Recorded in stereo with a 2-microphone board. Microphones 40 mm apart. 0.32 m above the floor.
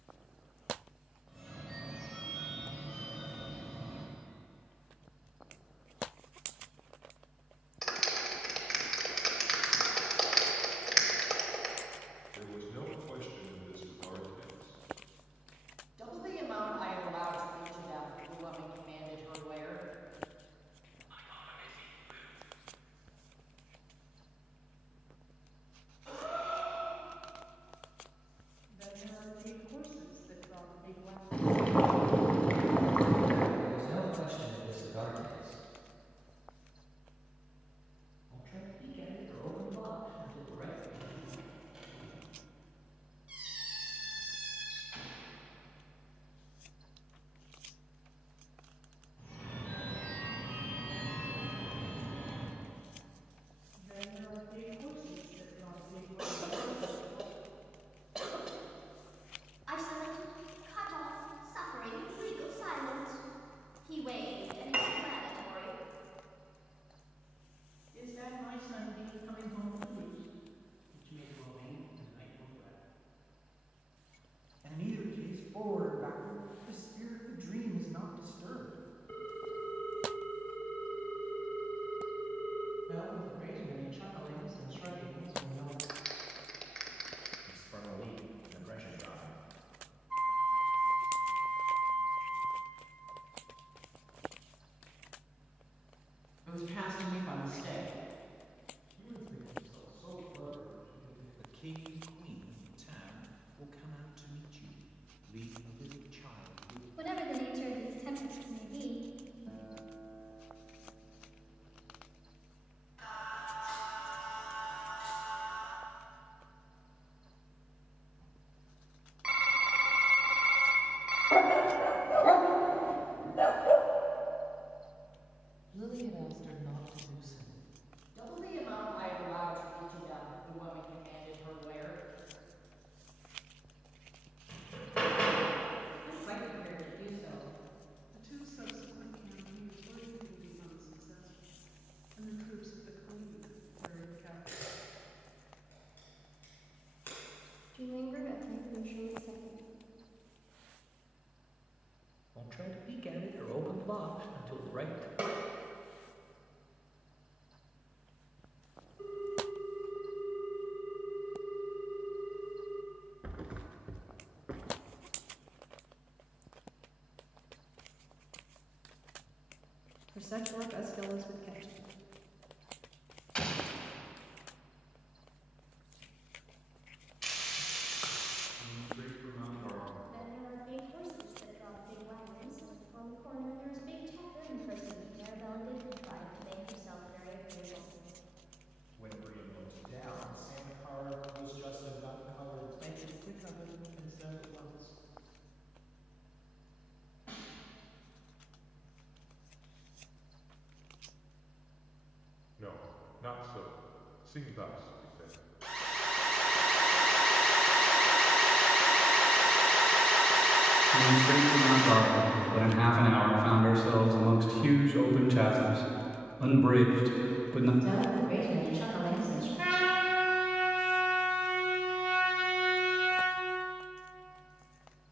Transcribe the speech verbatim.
There was no question in this regard, thanks. Double the amount I am allowed to give to them if you let me command it her lair. Then there are the big horses that draw the big wagons. There was no question of disregard tanks. I'll try to peek at it or open the box and dip right into the ink. Then there are the big horses that draw the big wagons. Isolate, cut off, suffering, legal silence. He waved an explanatory. Is that my son Dee coming home from the news? Which may as well mean a nightly threat. And in either case, forward or backward, the spirit of the dream is not disturbed. Well, with a great many chucklings and shruggings, we know that it's the frontal leak and the pressure's dropping. It was passed to me by mistake. Humans think themselves so clever until they think the king and queen of the town will come out to meet you, leading a little child with you. Whatever the nature of these tempests may be, Lily had asked her not to loosen. Double the amount I am allowed to give to them if you let me command it her lair. I'm quite prepared to do so. The two subsequent campaigns were equally unsuccessful, and the troops of the Queen carried the capital. She lingered at the crucial second. I'll try to peek at it or open the box until the right time. For such work us fellows with ketchup. Coming straight from Mount Carmel. Then there are big horses that draw the big wagons, and on the corner there is a big taciturn person whom Maribel did contrive to make herself very agreeable. When Brian looked down, Santa Car was just a nut-colored plank of quick oven assembled once. No, not so. Sing thus, we said. Coming straight from Mount Carmel, but in half an hour found ourselves amongst huge open chasms, unbridged, but not done with a great many chucklings and sh-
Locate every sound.
1.3 s a phone ringing: centre (ahead or behind), 1.0 m
7.8 s a clap: 10° left (ahead or behind), 0.9 m
12.3 s a man speaking: 50° left (ahead or behind), 1.8 m
16.0 s a woman speaking: 10° right (ahead or behind), 2 m
21.1 s whispering: 25° right (ahead or behind), 1.0 m
26.1 s a gasp: 25° left (ahead or behind), 2.5 m
28.7 s a woman speaking: 45° left (ahead or behind), 1.4 m
31.3 s boiling: 35° left (ahead or behind), 0.6 m
33.6 s a man speaking: 30° right (ahead or behind), 1.9 m
38.3 s a man speaking: 50° left (ahead or behind), 2.5 m
40.9 s dripping: 15° right (ahead or behind), 1.6 m
43.3 s a squeak: 35° right (ahead or behind), 1.4 m
44.9 s an explosion: 45° right (ahead or behind), 0.9 m
49.2 s a phone ringing: 60° left (ahead or behind), 2 m
53.8 s a woman speaking: 50° left (ahead or behind), 3 m
56.2 s a cough: 15° right (ahead or behind), 0.9 m
59.7 s a woman speaking: 5° right (ahead or behind), 2.5 m
64.7 s a piano: 45° right (ahead or behind), 1.3 m
67.9 s a man speaking: 35° left (ahead or behind), 3 m
74.6 s a man speaking: 45° right (ahead or behind), 1.5 m
79.1 s a ringtone: 50° left (ahead or behind), 1.2 m
82.9 s a woman speaking: 15° right (ahead or behind), 3 m
85.8 s a clap: 15° left (ahead or behind), 0.7 m
87.5 s a man speaking: 25° left (ahead or behind), 1.0 m
90.1 s a flute: 15° right (ahead or behind), 1.2 m
96.5 s a woman speaking: 25° left (ahead or behind), 2.5 m
99.0 s a man speaking: 55° left (ahead or behind), 2.5 m
101.4 s a man speaking: 10° right (ahead or behind), 1.0 m
107.0 s a woman speaking: 15° left (ahead or behind), 1.6 m
109.5 s a guitar: 10° right (ahead or behind), 1.2 m
113.0 s singing: 20° left (ahead or behind), 2.5 m
119.2 s typing on a keyboard: 20° right (ahead or behind), 0.6 m
121.3 s a dog barking: 50° left (ahead or behind), 0.5 m
125.7 s a woman speaking: 15° left (ahead or behind), 1.3 m
128.2 s a woman speaking: 50° left (ahead or behind), 2.5 m
134.5 s hammering: 30° left (ahead or behind), 1.2 m
136.1 s a woman speaking: 70° left (ahead or behind), 3 m
138.1 s a woman speaking: 15° left (ahead or behind), 2 m
144.5 s a camera shutter: 65° left (ahead or behind), 2.5 m
147.7 s a woman speaking: 40° left (ahead or behind), 1.2 m
152.3 s a man speaking: 25° left (ahead or behind), 1.0 m
155.2 s a snare drum: 40° right (ahead or behind), 1.4 m
159.0 s a ringtone: 55° left (ahead or behind), 0.7 m
163.2 s a thud: 25° right (ahead or behind), 0.6 m
170.2 s a woman speaking: 25° right (ahead or behind), 1.0 m
173.3 s an explosion: 25° left (ahead or behind), 0.5 m
177.2 s frying: 10° left (ahead or behind), 0.8 m
178.6 s a man speaking: 55° left (ahead or behind), 2.5 m
180.0 s a woman speaking: 15° right (ahead or behind), 1.6 m
184.3 s a woman speaking: 25° right (ahead or behind), 1.7 m
189.0 s a man speaking: 55° left (ahead or behind), 2 m
192.8 s a woman speaking: 45° left (ahead or behind), 1.2 m
197.3 s a snare drum: 45° left (ahead or behind), 1.7 m
202.6 s a man speaking: 10° left (ahead or behind), 0.9 m
205.6 s an alarm: 20° left (ahead or behind), 1.9 m
210.9 s a man speaking: 5° left (ahead or behind), 1.3 m
217.8 s a woman speaking: 25° left (ahead or behind), 3 m
219.6 s a trumpet: 25° right (ahead or behind), 1.6 m